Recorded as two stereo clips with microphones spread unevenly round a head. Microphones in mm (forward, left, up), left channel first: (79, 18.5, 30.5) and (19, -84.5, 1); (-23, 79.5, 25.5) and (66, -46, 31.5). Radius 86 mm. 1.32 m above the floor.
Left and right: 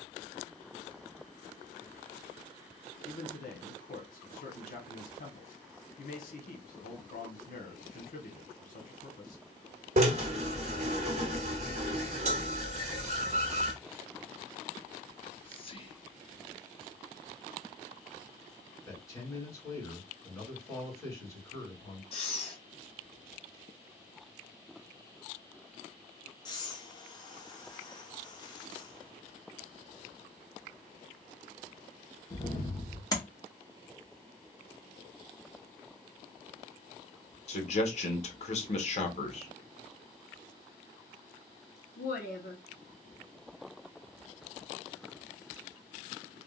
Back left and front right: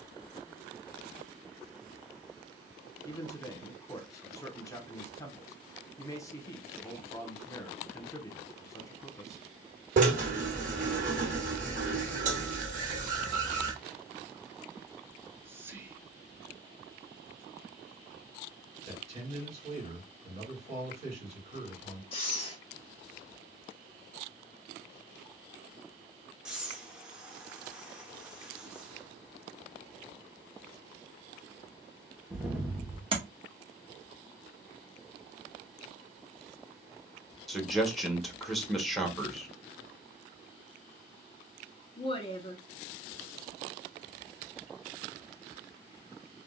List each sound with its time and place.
3.0 s a man speaking: 55° left, 1.1 m
10.0 s a drill: 95° right, 1.2 m
15.1 s whispering: 20° left, 0.9 m
18.9 s a man speaking: 5° right, 2.5 m
22.1 s breathing: 75° left, 0.9 m
26.4 s breathing: 30° left, 0.9 m
33.1 s tapping: straight ahead, 1.3 m
37.5 s a man speaking: 35° left, 1.0 m
42.0 s a woman speaking: 70° left, 0.9 m